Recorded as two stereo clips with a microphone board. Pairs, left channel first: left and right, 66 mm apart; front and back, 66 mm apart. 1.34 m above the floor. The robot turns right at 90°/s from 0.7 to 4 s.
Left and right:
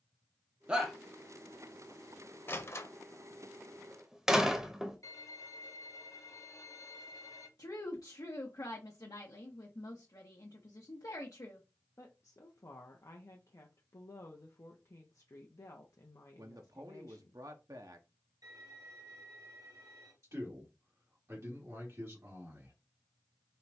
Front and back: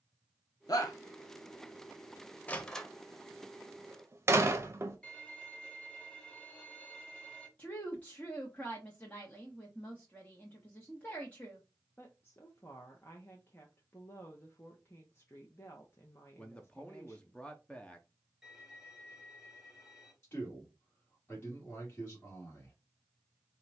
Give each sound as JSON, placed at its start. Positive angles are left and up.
{"t": 0.7, "sound": "a shout", "azimuth_deg": -15, "distance_m": 0.6}
{"t": 2.5, "sound": "a door slam", "azimuth_deg": 55, "distance_m": 0.6}
{"t": 5.0, "sound": "a violin", "azimuth_deg": 75, "distance_m": 0.9}
{"t": 7.6, "sound": "a woman speaking", "azimuth_deg": 65, "distance_m": 0.9}
{"t": 12.0, "sound": "a woman speaking", "azimuth_deg": 55, "distance_m": 0.7}
{"t": 16.4, "sound": "a man speaking", "azimuth_deg": -70, "distance_m": 0.6}
{"t": 18.4, "sound": "a violin", "azimuth_deg": -90, "distance_m": 3.0}
{"t": 20.2, "sound": "a man speaking", "azimuth_deg": -55, "distance_m": 1.7}